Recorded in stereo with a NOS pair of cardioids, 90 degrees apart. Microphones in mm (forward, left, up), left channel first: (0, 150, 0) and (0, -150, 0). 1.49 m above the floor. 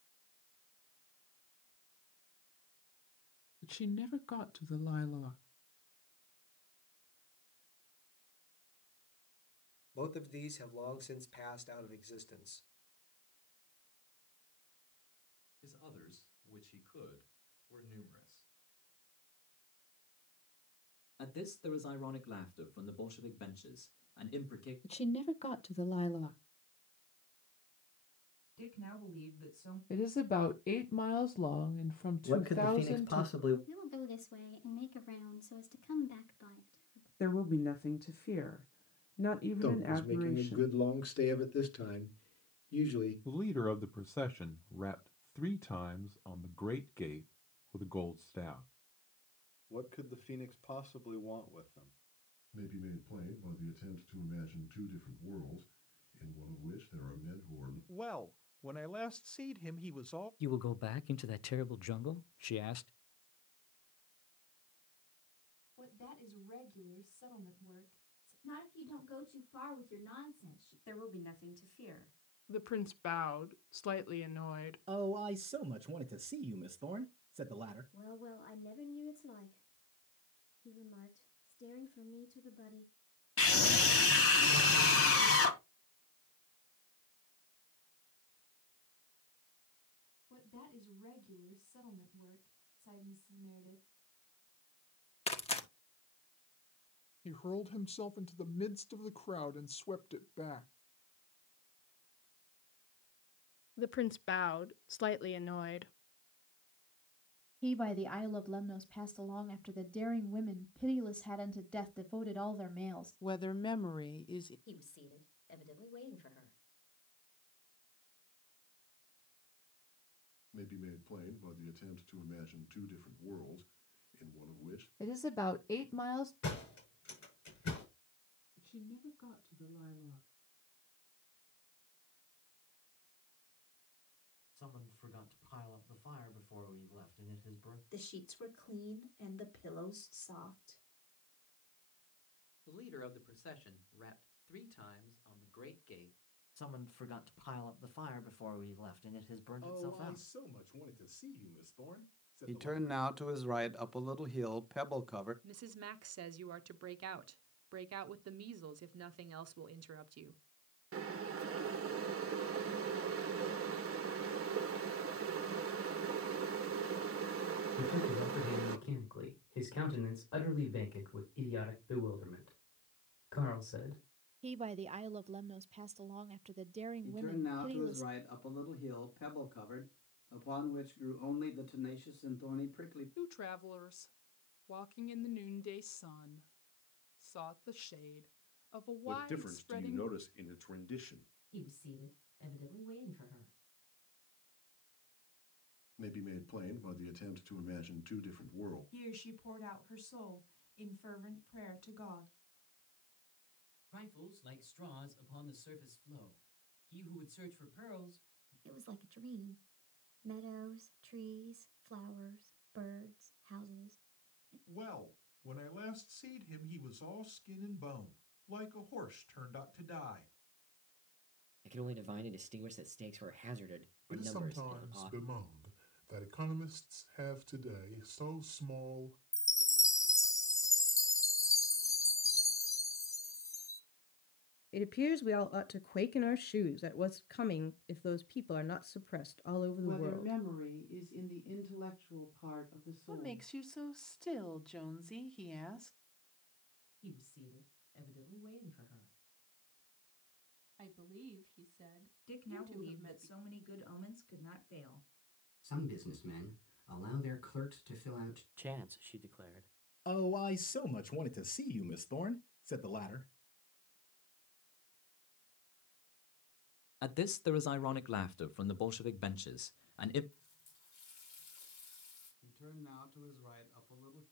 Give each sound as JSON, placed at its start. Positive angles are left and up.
{"t": 3.6, "sound": "a woman speaking", "azimuth_deg": 45, "distance_m": 0.8}
{"t": 9.9, "sound": "a man speaking", "azimuth_deg": 35, "distance_m": 2.0}
{"t": 15.6, "sound": "a man speaking", "azimuth_deg": 70, "distance_m": 3.5}
{"t": 21.2, "sound": "a man speaking", "azimuth_deg": 65, "distance_m": 2.5}
{"t": 24.8, "sound": "a woman speaking", "azimuth_deg": 20, "distance_m": 1.1}
{"t": 28.6, "sound": "a woman speaking", "azimuth_deg": 70, "distance_m": 5.0}
{"t": 29.9, "sound": "a woman speaking", "azimuth_deg": 30, "distance_m": 0.7}
{"t": 32.2, "sound": "a man speaking", "azimuth_deg": 50, "distance_m": 1.6}
{"t": 33.7, "sound": "a woman speaking", "azimuth_deg": 65, "distance_m": 2.5}
{"t": 37.2, "sound": "a woman speaking", "azimuth_deg": 35, "distance_m": 1.0}
{"t": 39.6, "sound": "a man speaking", "azimuth_deg": 55, "distance_m": 2.5}
{"t": 43.2, "sound": "a man speaking", "azimuth_deg": 10, "distance_m": 0.7}
{"t": 49.7, "sound": "a man speaking", "azimuth_deg": 25, "distance_m": 1.6}
{"t": 52.5, "sound": "a man speaking", "azimuth_deg": 70, "distance_m": 4.5}
{"t": 57.9, "sound": "a man speaking", "azimuth_deg": 5, "distance_m": 0.6}
{"t": 60.4, "sound": "a man speaking", "azimuth_deg": 60, "distance_m": 0.6}
{"t": 65.8, "sound": "a woman speaking", "azimuth_deg": 65, "distance_m": 4.5}
{"t": 68.4, "sound": "a woman speaking", "azimuth_deg": 65, "distance_m": 5.0}
{"t": 70.9, "sound": "a woman speaking", "azimuth_deg": 60, "distance_m": 3.5}
{"t": 72.5, "sound": "a woman speaking", "azimuth_deg": 65, "distance_m": 1.0}
{"t": 74.9, "sound": "a man speaking", "azimuth_deg": -20, "distance_m": 1.2}
{"t": 77.9, "sound": "a woman speaking", "azimuth_deg": 40, "distance_m": 1.9}
{"t": 83.4, "sound": "a scream", "azimuth_deg": 50, "distance_m": 2.5}
{"t": 90.3, "sound": "a woman speaking", "azimuth_deg": 65, "distance_m": 4.5}
{"t": 95.3, "sound": "tearing paper", "azimuth_deg": 20, "distance_m": 1.6}
{"t": 97.2, "sound": "a woman speaking", "azimuth_deg": 20, "distance_m": 0.8}
{"t": 103.8, "sound": "a woman speaking", "azimuth_deg": 40, "distance_m": 0.6}
{"t": 107.6, "sound": "a woman speaking", "azimuth_deg": 5, "distance_m": 1.8}
{"t": 113.2, "sound": "a woman speaking", "azimuth_deg": 15, "distance_m": 0.6}
{"t": 114.7, "sound": "a woman speaking", "azimuth_deg": 45, "distance_m": 2.5}
{"t": 120.5, "sound": "a man speaking", "azimuth_deg": 65, "distance_m": 2.0}
{"t": 125.0, "sound": "a woman speaking", "azimuth_deg": 10, "distance_m": 0.9}
{"t": 126.4, "sound": "a door slam", "azimuth_deg": 70, "distance_m": 5.5}
{"t": 128.6, "sound": "a woman speaking", "azimuth_deg": 60, "distance_m": 3.5}
{"t": 134.6, "sound": "a man speaking", "azimuth_deg": 65, "distance_m": 4.0}
{"t": 137.9, "sound": "a woman speaking", "azimuth_deg": 70, "distance_m": 3.5}
{"t": 142.7, "sound": "a man speaking", "azimuth_deg": 45, "distance_m": 2.5}
{"t": 146.6, "sound": "a man speaking", "azimuth_deg": 60, "distance_m": 1.6}
{"t": 149.6, "sound": "a man speaking", "azimuth_deg": 70, "distance_m": 3.0}
{"t": 152.5, "sound": "a man speaking", "azimuth_deg": 0, "distance_m": 1.1}
{"t": 155.4, "sound": "a woman speaking", "azimuth_deg": -55, "distance_m": 1.0}
{"t": 160.9, "sound": "boiling", "azimuth_deg": -45, "distance_m": 1.2}
{"t": 167.8, "sound": "a man speaking", "azimuth_deg": 65, "distance_m": 3.5}
{"t": 174.4, "sound": "a woman speaking", "azimuth_deg": -20, "distance_m": 0.5}
{"t": 177.0, "sound": "a man speaking", "azimuth_deg": 65, "distance_m": 2.5}
{"t": 183.2, "sound": "a woman speaking", "azimuth_deg": 65, "distance_m": 0.9}
{"t": 189.1, "sound": "a man speaking", "azimuth_deg": 45, "distance_m": 1.7}
{"t": 191.5, "sound": "a woman speaking", "azimuth_deg": 70, "distance_m": 5.0}
{"t": 196.0, "sound": "a man speaking", "azimuth_deg": 60, "distance_m": 2.5}
{"t": 198.9, "sound": "a woman speaking", "azimuth_deg": 65, "distance_m": 4.0}
{"t": 203.9, "sound": "a man speaking", "azimuth_deg": 70, "distance_m": 4.5}
{"t": 208.7, "sound": "a woman speaking", "azimuth_deg": -45, "distance_m": 1.4}
{"t": 214.7, "sound": "a man speaking", "azimuth_deg": 60, "distance_m": 3.5}
{"t": 221.7, "sound": "a man speaking", "azimuth_deg": -25, "distance_m": 1.1}
{"t": 224.1, "sound": "a man speaking", "azimuth_deg": -30, "distance_m": 1.8}
{"t": 229.3, "sound": "a chime", "azimuth_deg": 10, "distance_m": 0.8}
{"t": 234.7, "sound": "a woman speaking", "azimuth_deg": 35, "distance_m": 0.5}
{"t": 239.8, "sound": "a woman speaking", "azimuth_deg": 65, "distance_m": 2.5}
{"t": 243.1, "sound": "a woman speaking", "azimuth_deg": 5, "distance_m": 1.5}
{"t": 247.0, "sound": "a woman speaking", "azimuth_deg": 65, "distance_m": 4.0}
{"t": 250.8, "sound": "a woman speaking", "azimuth_deg": -25, "distance_m": 2.0}
{"t": 252.3, "sound": "a woman speaking", "azimuth_deg": 60, "distance_m": 4.0}
{"t": 255.6, "sound": "a man speaking", "azimuth_deg": 70, "distance_m": 5.0}
{"t": 258.6, "sound": "a man speaking", "azimuth_deg": -5, "distance_m": 1.0}
{"t": 260.1, "sound": "a man speaking", "azimuth_deg": 30, "distance_m": 1.4}
{"t": 267.0, "sound": "a man speaking", "azimuth_deg": 70, "distance_m": 0.9}
{"t": 270.3, "sound": "a running tap", "azimuth_deg": 70, "distance_m": 4.0}
{"t": 272.4, "sound": "a man speaking", "azimuth_deg": 65, "distance_m": 4.0}